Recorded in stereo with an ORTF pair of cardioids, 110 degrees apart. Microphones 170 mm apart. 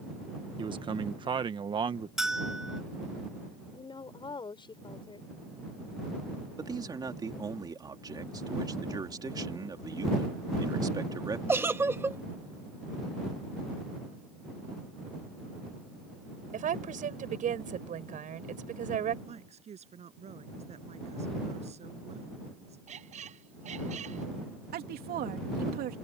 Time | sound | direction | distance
0.6 | a man speaking | 30° right | ?
2.2 | a bell | 5° right | ?
3.7 | a woman speaking | 30° left | ?
6.6 | a man speaking | 25° right | ?
11.5 | a giggle | 15° right | ?
16.5 | a woman speaking | 50° right | ?
19.2 | a woman speaking | 40° right | ?
22.9 | a squeak | 45° right | ?
24.7 | a woman speaking | 65° right | ?